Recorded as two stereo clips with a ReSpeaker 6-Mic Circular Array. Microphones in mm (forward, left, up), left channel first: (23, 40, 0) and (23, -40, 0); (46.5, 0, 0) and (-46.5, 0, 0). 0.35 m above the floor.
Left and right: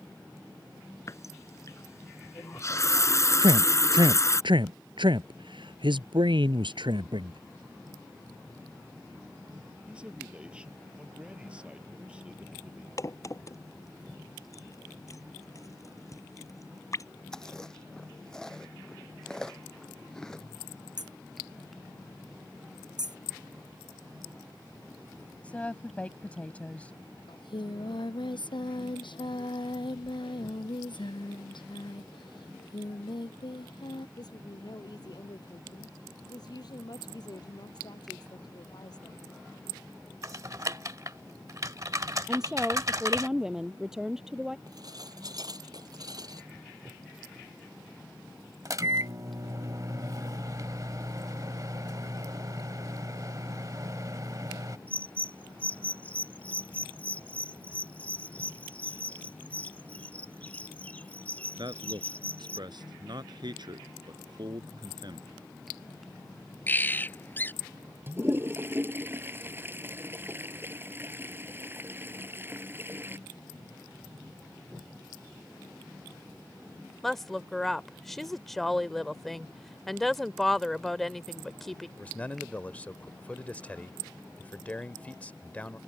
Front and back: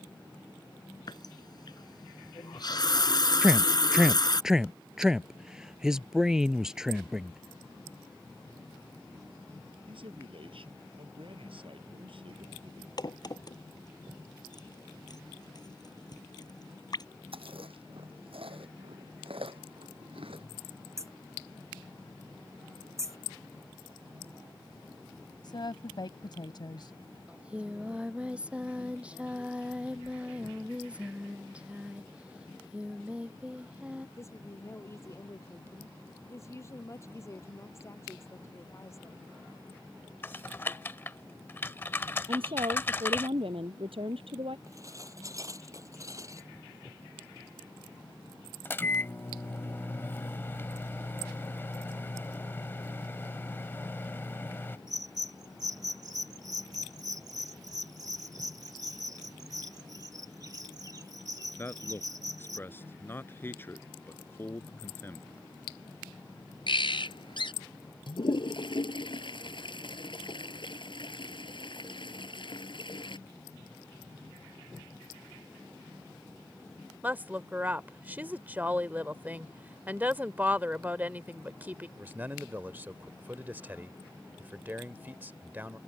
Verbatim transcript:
Tramp, tramp, tramp, tramp. His brain was tramping. He's a relation of Granny's side nurse. Serve with baked potatoes. You are my sunshine, my only sunshine. You make me happy. This would be no easy undertaking. It's usually much easier to knock statues than to revise them. And so, the forty-one women returned to the White... That look expressed not hatred, but cold contempt. Must look her up. She's a jolly little thing, and doesn't bother about anything but keeping. There was none in the village so quick-footed as Teddy, and for daring feats and downward...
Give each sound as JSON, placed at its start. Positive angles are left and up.
{"t": 1.1, "sound": "a running tap", "azimuth_deg": 40}
{"t": 3.4, "sound": "a man speaking", "azimuth_deg": -95}
{"t": 9.9, "sound": "a man speaking", "azimuth_deg": -165}
{"t": 13.0, "sound": "a crack", "azimuth_deg": 40}
{"t": 17.3, "sound": "chewing", "azimuth_deg": 175}
{"t": 21.0, "sound": "hammering", "azimuth_deg": -120}
{"t": 25.4, "sound": "a woman speaking", "azimuth_deg": 20}
{"t": 27.3, "sound": "singing", "azimuth_deg": 105}
{"t": 34.2, "sound": "a woman speaking", "azimuth_deg": 60}
{"t": 40.2, "sound": "typing on a keyboard", "azimuth_deg": -60}
{"t": 42.3, "sound": "a woman speaking", "azimuth_deg": -175}
{"t": 44.7, "sound": "dishes clattering", "azimuth_deg": -125}
{"t": 48.6, "sound": "a microwave", "azimuth_deg": -60}
{"t": 54.9, "sound": "a bird", "azimuth_deg": 155}
{"t": 61.6, "sound": "a man speaking", "azimuth_deg": -65}
{"t": 66.7, "sound": "a bird", "azimuth_deg": 25}
{"t": 68.1, "sound": "a toilet flushing", "azimuth_deg": -25}
{"t": 77.0, "sound": "a woman speaking", "azimuth_deg": 170}
{"t": 82.0, "sound": "a man speaking", "azimuth_deg": 140}